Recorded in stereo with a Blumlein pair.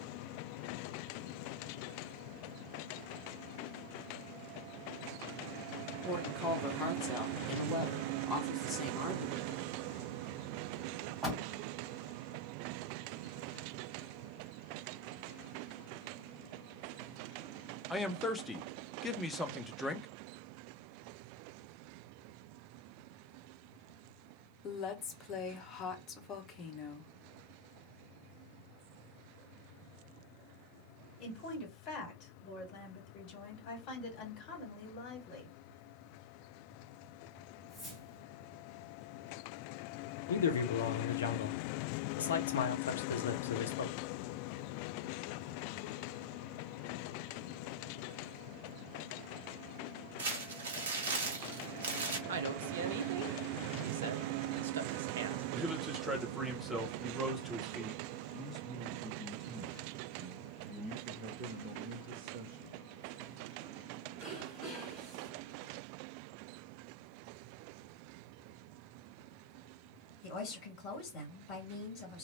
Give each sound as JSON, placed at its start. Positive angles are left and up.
{"t": 6.0, "sound": "a woman speaking", "azimuth_deg": 15, "distance_m": 1.3}
{"t": 11.2, "sound": "a door slam", "azimuth_deg": -15, "distance_m": 2.0}
{"t": 17.9, "sound": "a man speaking", "azimuth_deg": 10, "distance_m": 0.6}
{"t": 24.6, "sound": "a woman speaking", "azimuth_deg": 30, "distance_m": 0.9}
{"t": 31.2, "sound": "a woman speaking", "azimuth_deg": 35, "distance_m": 1.8}
{"t": 37.7, "sound": "a whoosh", "azimuth_deg": 5, "distance_m": 1.4}
{"t": 40.3, "sound": "a man speaking", "azimuth_deg": 65, "distance_m": 0.6}
{"t": 50.2, "sound": "crumpling", "azimuth_deg": -60, "distance_m": 0.9}
{"t": 52.3, "sound": "a woman speaking", "azimuth_deg": -60, "distance_m": 0.5}
{"t": 55.5, "sound": "a man speaking", "azimuth_deg": -5, "distance_m": 1.1}
{"t": 58.3, "sound": "a man speaking", "azimuth_deg": -15, "distance_m": 2.0}
{"t": 61.0, "sound": "a man speaking", "azimuth_deg": -50, "distance_m": 0.9}
{"t": 64.2, "sound": "throat clearing", "azimuth_deg": -15, "distance_m": 1.8}
{"t": 70.2, "sound": "a woman speaking", "azimuth_deg": 40, "distance_m": 1.9}